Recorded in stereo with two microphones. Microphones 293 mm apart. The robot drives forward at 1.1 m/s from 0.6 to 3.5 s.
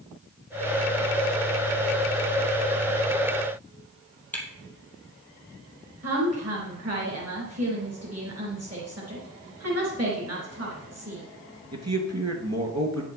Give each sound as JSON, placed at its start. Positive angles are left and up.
{"t": 4.3, "sound": "a camera shutter", "side_deg": 5, "distance_m": 3.0}
{"t": 6.0, "sound": "a woman speaking", "side_deg": -55, "distance_m": 3.0}
{"t": 11.7, "sound": "a man speaking", "side_deg": -60, "distance_m": 2.5}